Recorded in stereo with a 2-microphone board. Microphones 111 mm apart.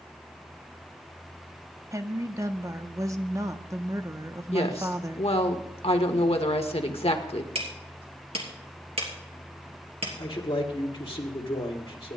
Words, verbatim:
Henry Dunbar was not the murderer of my yes. father. Well, I don't know whether I said exactly. I should like you to see the drawing, she said.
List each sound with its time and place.
1.9 s a woman speaking: 30° right (ahead or behind), 0.7 m
4.5 s a woman speaking: 60° left (ahead or behind), 1.3 m
7.5 s hammering: 60° right (ahead or behind), 3 m
10.2 s a man speaking: 45° left (ahead or behind), 1.6 m